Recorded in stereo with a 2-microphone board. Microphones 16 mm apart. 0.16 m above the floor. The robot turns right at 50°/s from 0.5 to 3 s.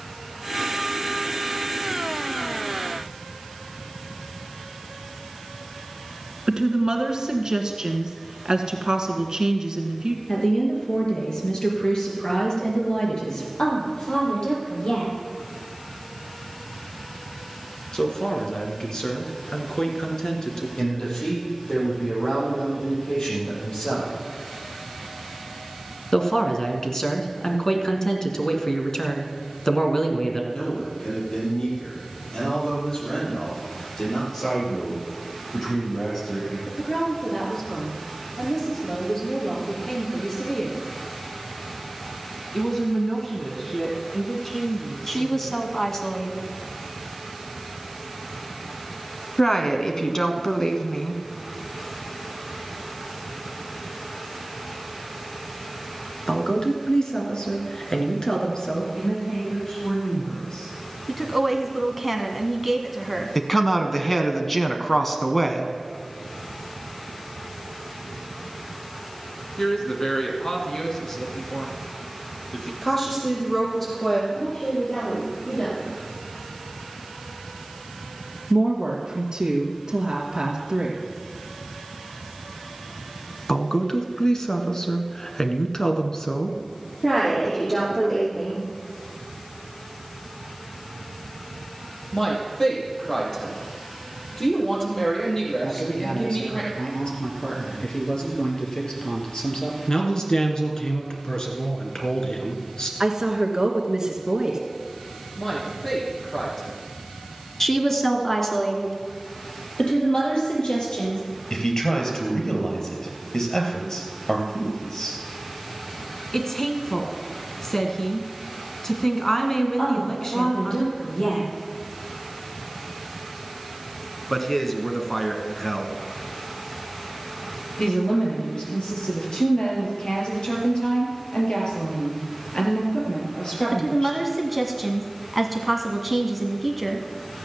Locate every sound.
6.5 s a woman speaking: 45° right (ahead or behind), 1.8 m
10.3 s a woman speaking: 50° left (ahead or behind), 3.5 m
13.6 s a woman speaking: 75° left (ahead or behind), 5.5 m
17.9 s a man speaking: 50° left (ahead or behind), 2 m
20.8 s a man speaking: 60° left (ahead or behind), 5 m
26.1 s a man speaking: 35° left (ahead or behind), 1.8 m
30.5 s a man speaking: 55° left (ahead or behind), 5.5 m
34.3 s a man speaking: 45° left (ahead or behind), 4.5 m
36.6 s a woman speaking: 30° left (ahead or behind), 3.5 m
42.5 s a woman speaking: 20° left (ahead or behind), 1.3 m
45.1 s a woman speaking: 20° left (ahead or behind), 1.2 m
49.4 s a woman speaking: 35° left (ahead or behind), 1.4 m
56.3 s a woman speaking: 55° left (ahead or behind), 2.5 m
58.9 s a woman speaking: 65° left (ahead or behind), 7.5 m
61.1 s a woman speaking: centre (ahead or behind), 1.1 m
63.4 s a man speaking: 10° left (ahead or behind), 1.2 m
69.6 s a woman speaking: 40° left (ahead or behind), 1.9 m
72.8 s a woman speaking: 25° left (ahead or behind), 5.5 m
74.3 s a woman speaking: 70° left (ahead or behind), 4 m
78.5 s a woman speaking: 45° right (ahead or behind), 2 m
83.5 s a woman speaking: 35° left (ahead or behind), 1.4 m
87.0 s a woman speaking: 20° left (ahead or behind), 5.5 m
92.1 s a man speaking: 30° left (ahead or behind), 4 m
95.6 s a man speaking: 60° left (ahead or behind), 3 m
99.9 s a man speaking: 50° left (ahead or behind), 2 m
103.0 s a woman speaking: 35° right (ahead or behind), 1.7 m
105.4 s a man speaking: 40° left (ahead or behind), 5.5 m
107.6 s a woman speaking: 20° left (ahead or behind), 2 m
109.8 s a woman speaking: 70° left (ahead or behind), 4.5 m
111.5 s a man speaking: 30° left (ahead or behind), 3 m
116.3 s a woman speaking: 25° left (ahead or behind), 1.7 m
119.8 s a woman speaking: 65° left (ahead or behind), 5 m
124.3 s a man speaking: 15° left (ahead or behind), 1.4 m
127.8 s a woman speaking: 65° left (ahead or behind), 4 m
133.7 s a woman speaking: centre (ahead or behind), 1.0 m